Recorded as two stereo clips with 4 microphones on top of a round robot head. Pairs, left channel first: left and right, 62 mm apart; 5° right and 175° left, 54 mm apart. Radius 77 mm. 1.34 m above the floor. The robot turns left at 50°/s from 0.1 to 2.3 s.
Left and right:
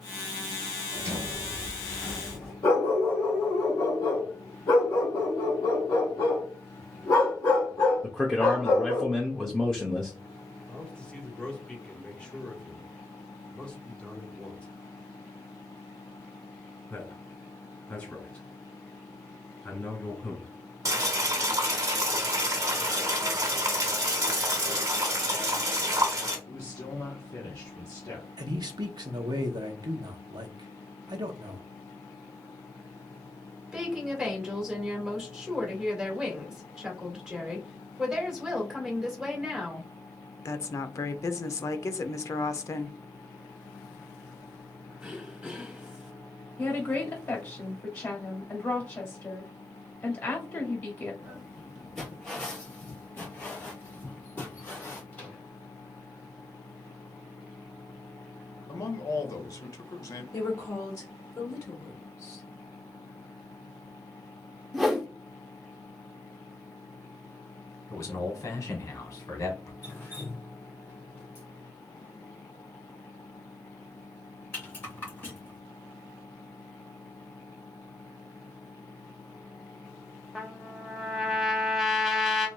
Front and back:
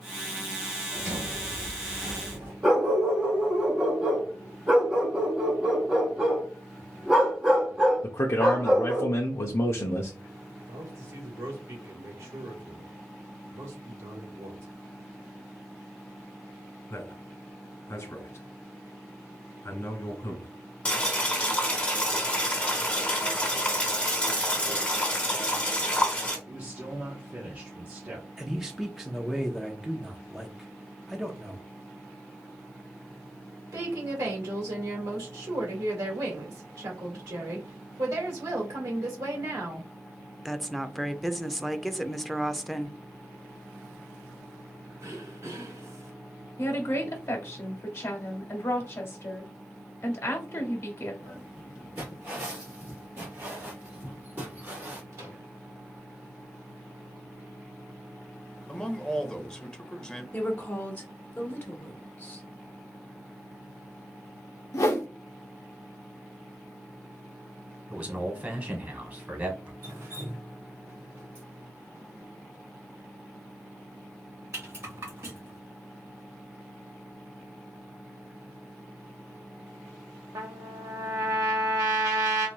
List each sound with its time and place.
0.9 s a sliding door: 130° right, 2.5 m; by 2.5 s 160° left, 2.5 m
2.6 s a dog barking: 105° left, 1.7 m
8.0 s a man speaking: 10° left, 0.6 m
10.6 s a man speaking: 160° left, 1.4 m
16.9 s a man speaking: 25° left, 1.7 m
20.9 s boiling: 70° right, 1.0 m
26.5 s a man speaking: 120° left, 0.9 m
28.4 s a man speaking: 100° right, 0.7 m
33.7 s a woman speaking: 175° right, 1.8 m
40.5 s a woman speaking: 85° left, 0.6 m
45.0 s throat clearing: 170° right, 1.9 m
46.6 s a woman speaking: 30° left, 1.6 m
51.2 s footsteps: 150° right, 1.5 m; by 55.0 s 130° left, 2.5 m
55.1 s a microwave: 155° left, 2.5 m
58.7 s a man speaking: 70° left, 1.0 m
60.3 s a woman speaking: 50° left, 1.2 m
64.7 s a whoosh: straight ahead, 0.7 m
67.9 s a man speaking: 115° left, 2.0 m
69.8 s dripping: 140° left, 2 m
74.5 s a rattle: 145° left, 2 m
80.3 s a trumpet: 175° right, 0.8 m